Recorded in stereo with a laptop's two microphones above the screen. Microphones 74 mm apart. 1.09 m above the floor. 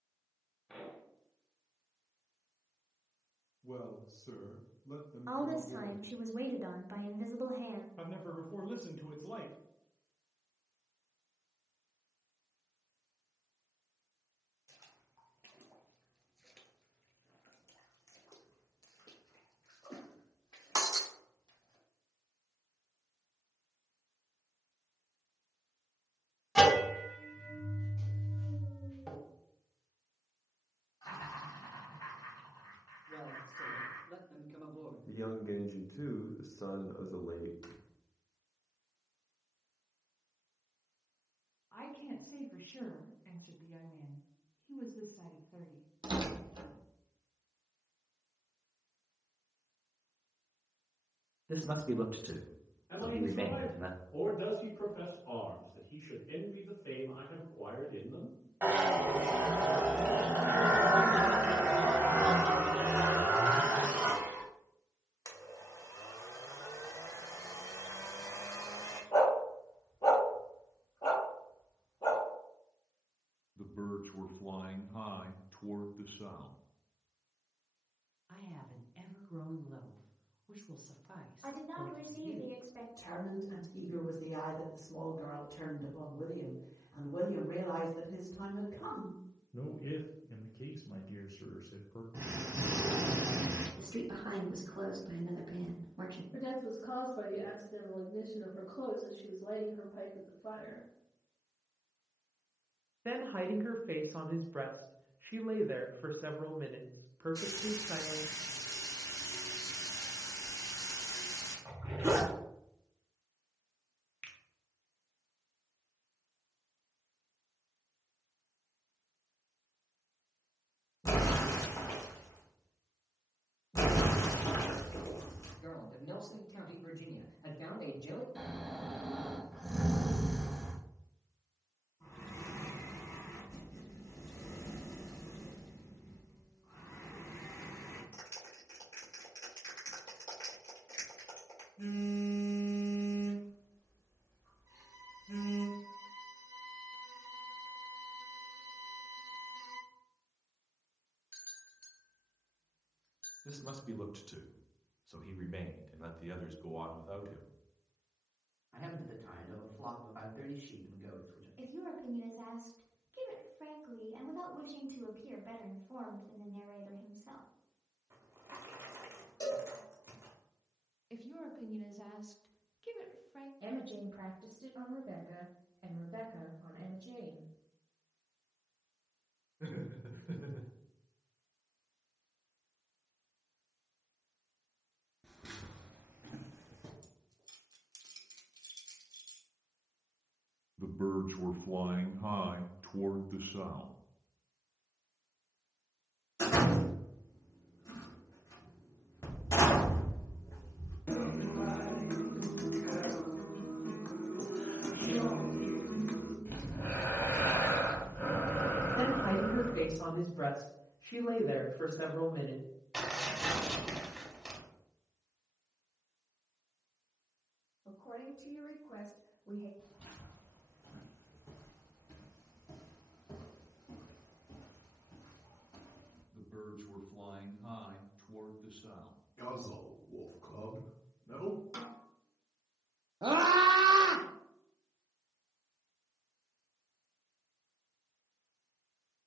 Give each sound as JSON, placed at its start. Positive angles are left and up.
{"t": 0.7, "sound": "a pop", "side_deg": 5, "distance_m": 1.6}
{"t": 3.6, "sound": "a man speaking", "side_deg": 55, "distance_m": 1.1}
{"t": 5.3, "sound": "a woman speaking", "side_deg": -35, "distance_m": 0.6}
{"t": 8.0, "sound": "a man speaking", "side_deg": 25, "distance_m": 0.6}
{"t": 14.7, "sound": "footsteps", "side_deg": -50, "distance_m": 1.5}
{"t": 20.8, "sound": "breaking glass", "side_deg": -50, "distance_m": 0.7}
{"t": 26.6, "sound": "a bell", "side_deg": 5, "distance_m": 1.0}
{"t": 31.0, "sound": "laughter", "side_deg": 75, "distance_m": 2.5}
{"t": 33.1, "sound": "a man speaking", "side_deg": -20, "distance_m": 1.6}
{"t": 35.1, "sound": "a man speaking", "side_deg": 45, "distance_m": 0.5}
{"t": 37.6, "sound": "snoring", "side_deg": 65, "distance_m": 0.8}
{"t": 41.7, "sound": "a woman speaking", "side_deg": 25, "distance_m": 1.0}
{"t": 46.0, "sound": "tearing paper", "side_deg": -85, "distance_m": 0.9}
{"t": 51.5, "sound": "a man speaking", "side_deg": -25, "distance_m": 1.1}
{"t": 52.9, "sound": "a man speaking", "side_deg": 65, "distance_m": 2.5}
{"t": 58.6, "sound": "a zipper", "side_deg": -25, "distance_m": 0.9}
{"t": 65.2, "sound": "a blender", "side_deg": 50, "distance_m": 0.9}
{"t": 69.1, "sound": "a dog barking", "side_deg": 70, "distance_m": 1.8}
{"t": 73.6, "sound": "a man speaking", "side_deg": 20, "distance_m": 0.6}
{"t": 78.3, "sound": "a woman speaking", "side_deg": -10, "distance_m": 0.6}
{"t": 81.4, "sound": "a woman speaking", "side_deg": -30, "distance_m": 2.0}
{"t": 83.0, "sound": "a woman speaking", "side_deg": 75, "distance_m": 2.5}
{"t": 89.5, "sound": "a man speaking", "side_deg": 55, "distance_m": 0.5}
{"t": 92.1, "sound": "an explosion", "side_deg": -40, "distance_m": 1.2}
{"t": 93.8, "sound": "a woman speaking", "side_deg": -80, "distance_m": 1.5}
{"t": 96.3, "sound": "a woman speaking", "side_deg": 65, "distance_m": 1.4}
{"t": 103.0, "sound": "a woman speaking", "side_deg": -25, "distance_m": 0.7}
{"t": 107.3, "sound": "frying", "side_deg": 60, "distance_m": 2.5}
{"t": 111.7, "sound": "a zipper", "side_deg": -45, "distance_m": 1.5}
{"t": 114.2, "sound": "a finger snap", "side_deg": 15, "distance_m": 0.5}
{"t": 121.0, "sound": "an explosion", "side_deg": 50, "distance_m": 1.3}
{"t": 125.6, "sound": "a man speaking", "side_deg": 70, "distance_m": 1.8}
{"t": 128.3, "sound": "snoring", "side_deg": -10, "distance_m": 1.3}
{"t": 132.0, "sound": "breathing", "side_deg": 45, "distance_m": 0.9}
{"t": 138.1, "sound": "a clap", "side_deg": 75, "distance_m": 1.8}
{"t": 141.8, "sound": "a phone buzzing", "side_deg": 40, "distance_m": 1.6}
{"t": 144.7, "sound": "a violin", "side_deg": -40, "distance_m": 1.0}
{"t": 151.3, "sound": "a bell", "side_deg": 25, "distance_m": 1.2}
{"t": 153.4, "sound": "a man speaking", "side_deg": 0, "distance_m": 1.0}
{"t": 158.7, "sound": "a man speaking", "side_deg": -35, "distance_m": 2.0}
{"t": 161.6, "sound": "a woman speaking", "side_deg": -35, "distance_m": 2.0}
{"t": 168.1, "sound": "a drawer", "side_deg": -35, "distance_m": 0.7}
{"t": 169.4, "sound": "a cowbell", "side_deg": 75, "distance_m": 2.0}
{"t": 171.1, "sound": "a woman speaking", "side_deg": 0, "distance_m": 1.1}
{"t": 173.6, "sound": "a woman speaking", "side_deg": -75, "distance_m": 0.9}
{"t": 179.6, "sound": "laughter", "side_deg": -25, "distance_m": 0.9}
{"t": 185.2, "sound": "footsteps", "side_deg": 10, "distance_m": 1.0}
{"t": 187.0, "sound": "keys jangling", "side_deg": -65, "distance_m": 0.6}
{"t": 190.8, "sound": "a man speaking", "side_deg": -30, "distance_m": 0.5}
{"t": 196.4, "sound": "a door slam", "side_deg": 55, "distance_m": 2.0}
{"t": 201.1, "sound": "a guitar", "side_deg": 25, "distance_m": 1.1}
{"t": 206.4, "sound": "breathing", "side_deg": 30, "distance_m": 1.6}
{"t": 208.9, "sound": "a woman speaking", "side_deg": 65, "distance_m": 1.7}
{"t": 212.9, "sound": "tearing paper", "side_deg": -5, "distance_m": 1.6}
{"t": 217.8, "sound": "a woman speaking", "side_deg": 70, "distance_m": 1.8}
{"t": 219.8, "sound": "footsteps", "side_deg": 15, "distance_m": 1.5}
{"t": 226.3, "sound": "a man speaking", "side_deg": -15, "distance_m": 0.9}
{"t": 229.4, "sound": "a man speaking", "side_deg": 70, "distance_m": 1.3}
{"t": 231.7, "sound": "a snare drum", "side_deg": -45, "distance_m": 1.0}
{"t": 233.2, "sound": "a scream", "side_deg": -65, "distance_m": 0.6}